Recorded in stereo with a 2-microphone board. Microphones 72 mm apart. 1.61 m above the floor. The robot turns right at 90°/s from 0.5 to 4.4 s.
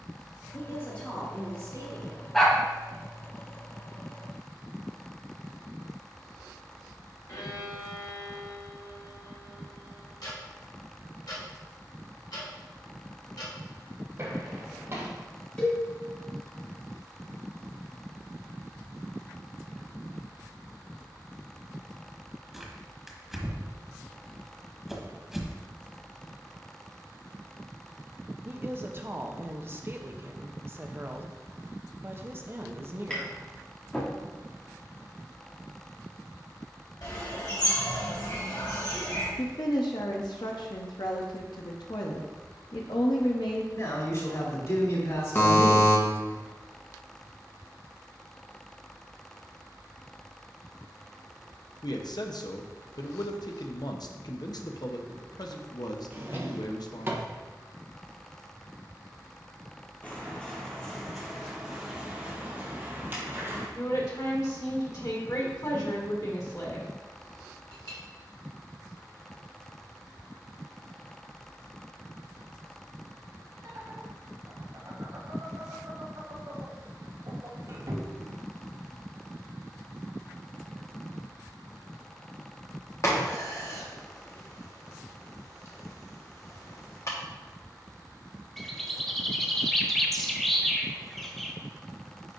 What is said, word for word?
He is a top in the stadium. He is a tall and stately king, said Harold, but his end is near. To finish our instructions relative to the toilet, it only remains... Now you shall have the doom you passed on me. We had said so, but it would have taken months to convince the public that the president was in any way responsible. You would at times seem to take great pleasure in whipping a slag.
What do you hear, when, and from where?
0.5 s a woman speaking: 120° left, 1.8 m; by 2.2 s 85° right, 1.8 m
2.3 s a dog barking: centre (ahead or behind), 1.9 m; by 2.6 s 20° left (ahead or behind), 1.9 m
7.3 s a violin: 60° left (ahead or behind), 1.5 m
10.2 s ticking: 70° left (ahead or behind), 2.5 m
14.2 s footsteps: 35° right (ahead or behind), 3 m
15.6 s a cowbell: 15° left (ahead or behind), 1.6 m
22.5 s tearing paper: 5° right (ahead or behind), 1.3 m
28.4 s a woman speaking: 35° right (ahead or behind), 0.8 m
33.1 s tapping: 15° left (ahead or behind), 2.5 m
37.0 s a bird: 70° left (ahead or behind), 2.5 m
39.4 s a woman speaking: 80° left, 0.7 m
43.7 s a man speaking: 55° left (ahead or behind), 3 m
45.4 s a buzzer: 30° left (ahead or behind), 1.0 m
51.8 s a man speaking: 65° left (ahead or behind), 0.8 m
56.1 s a drawer: 35° right (ahead or behind), 0.8 m
60.0 s footsteps: 20° left (ahead or behind), 2 m; by 63.6 s 35° right (ahead or behind), 3 m
63.8 s a woman speaking: 55° left (ahead or behind), 2 m
67.7 s a clink: 75° left (ahead or behind), 1.8 m
73.6 s laughter: 55° right (ahead or behind), 3 m
77.6 s a squeak: 60° right (ahead or behind), 1.9 m
83.0 s a crack: 45° left (ahead or behind), 1.4 m
88.6 s a bird: 5° left (ahead or behind), 1.1 m